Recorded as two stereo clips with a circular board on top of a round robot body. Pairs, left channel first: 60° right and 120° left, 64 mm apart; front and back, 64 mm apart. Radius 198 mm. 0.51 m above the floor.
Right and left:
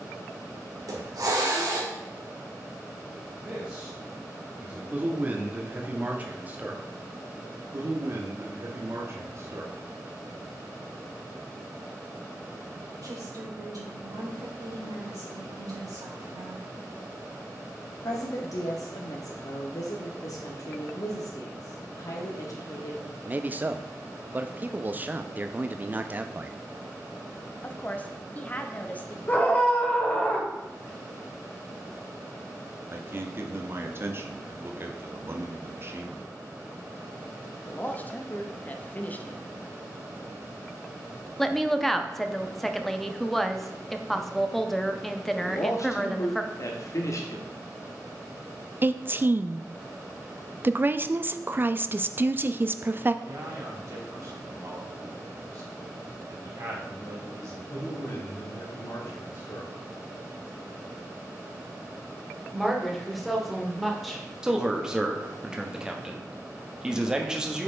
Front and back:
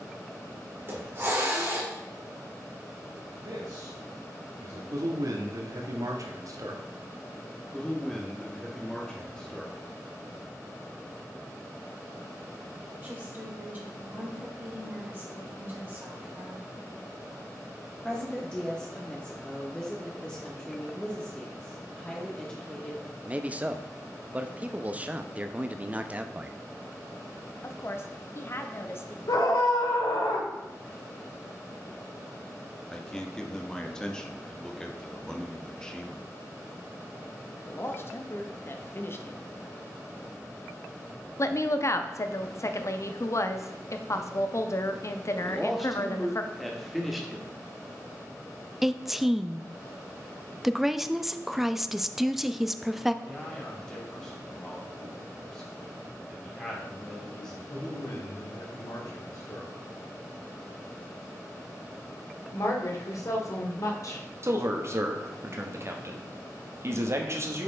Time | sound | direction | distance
0.8 | a hiss | 130° left | 2.5 m
3.4 | a man speaking | 165° right | 3 m
4.9 | a man speaking | straight behind | 1.6 m
7.7 | a man speaking | 75° left | 1.4 m
13.0 | a woman speaking | 125° left | 3.5 m
18.0 | a woman speaking | 75° right | 1.5 m
23.2 | a man speaking | 140° left | 0.8 m
27.6 | a woman speaking | 10° right | 1.2 m
29.3 | a scream | 5° left | 2 m
32.9 | a man speaking | 75° left | 1.3 m
37.6 | a man speaking | 15° right | 1.3 m
41.4 | a woman speaking | 25° left | 1.0 m
45.4 | a man speaking | 90° right | 1.6 m
48.8 | a woman speaking | 95° left | 0.7 m
53.2 | a man speaking | 80° left | 3 m
57.7 | a man speaking | 30° right | 2 m
62.5 | a woman speaking | 30° left | 2 m
64.4 | a man speaking | 165° right | 1.5 m